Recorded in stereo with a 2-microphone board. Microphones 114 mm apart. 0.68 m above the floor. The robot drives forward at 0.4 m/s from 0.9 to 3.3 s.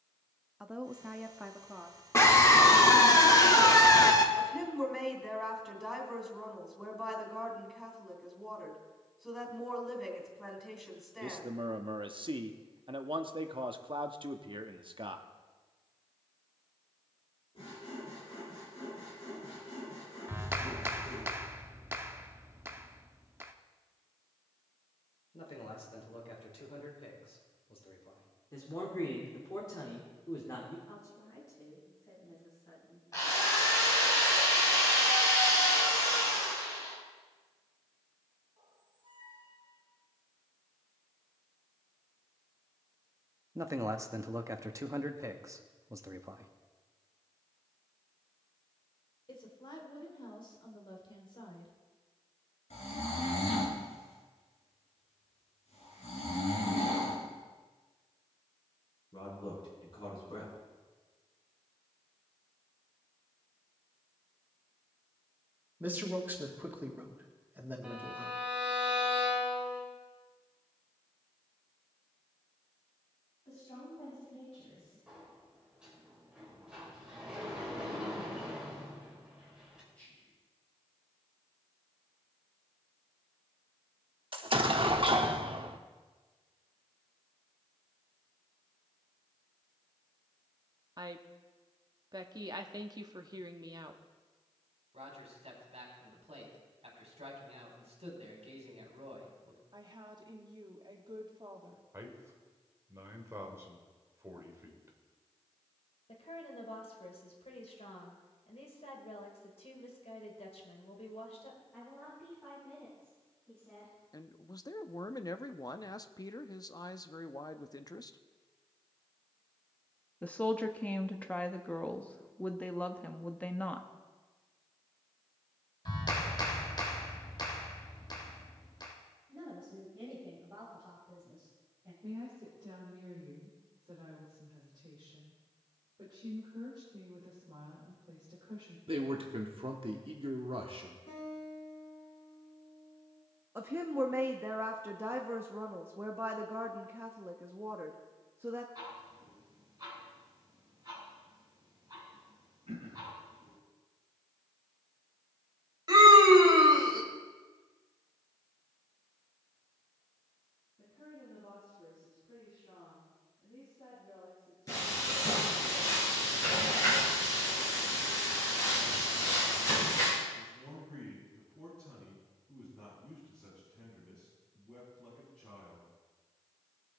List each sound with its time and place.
0.6 s a woman speaking: 10° right (ahead or behind), 0.6 m; by 2.0 s 5° right (ahead or behind), 0.9 m
2.1 s a scream: 25° left (ahead or behind), 1.8 m; by 4.3 s 35° left (ahead or behind), 1.4 m
4.4 s a woman speaking: centre (ahead or behind), 2.5 m
11.2 s a man speaking: 50° right (ahead or behind), 0.8 m
17.6 s sawing: 50° left (ahead or behind), 6 m
20.3 s a clap: 20° right (ahead or behind), 0.7 m
25.3 s a man speaking: 65° left (ahead or behind), 2.5 m
28.5 s a man speaking: 30° left (ahead or behind), 2.0 m
30.9 s a woman speaking: 30° left (ahead or behind), 5.5 m
33.1 s a drill: 30° left (ahead or behind), 4.5 m
38.6 s a squeak: 40° right (ahead or behind), 4 m
43.5 s a man speaking: 30° right (ahead or behind), 0.8 m
49.3 s a woman speaking: 45° left (ahead or behind), 2.5 m
52.7 s snoring: 85° left, 3.5 m
59.1 s a man speaking: 45° left (ahead or behind), 6 m
65.8 s a man speaking: 20° right (ahead or behind), 1.6 m
67.8 s a violin: 10° right (ahead or behind), 3 m
73.5 s a woman speaking: 65° left (ahead or behind), 5 m
75.1 s a sliding door: 5° right (ahead or behind), 3.5 m
79.9 s whispering: 10° left (ahead or behind), 4.5 m
84.3 s an explosion: 55° right (ahead or behind), 0.8 m
91.0 s a woman speaking: 40° right (ahead or behind), 0.9 m
94.9 s a man speaking: 70° right (ahead or behind), 4 m
99.7 s a woman speaking: 45° right (ahead or behind), 1.6 m
101.9 s a man speaking: 25° right (ahead or behind), 2 m
106.1 s a woman speaking: 70° left (ahead or behind), 2.5 m
111.7 s a woman speaking: 10° left (ahead or behind), 5.5 m
114.1 s a man speaking: 35° left (ahead or behind), 0.5 m
120.2 s a woman speaking: 15° left (ahead or behind), 0.7 m
125.8 s a clap: 45° left (ahead or behind), 2.5 m
129.3 s a woman speaking: 15° right (ahead or behind), 3.5 m
132.0 s a woman speaking: 40° right (ahead or behind), 2.5 m
138.9 s a man speaking: 55° right (ahead or behind), 1.0 m
141.1 s a guitar: 60° left (ahead or behind), 5.5 m
143.6 s a woman speaking: 20° right (ahead or behind), 0.7 m
148.8 s ticking: 35° right (ahead or behind), 5 m
152.7 s throat clearing: 75° right (ahead or behind), 4.5 m
155.9 s a scream: 40° right (ahead or behind), 2.5 m
160.8 s a woman speaking: 50° left (ahead or behind), 6.5 m
164.7 s frying: 35° left (ahead or behind), 7 m
170.3 s a man speaking: 10° left (ahead or behind), 4.5 m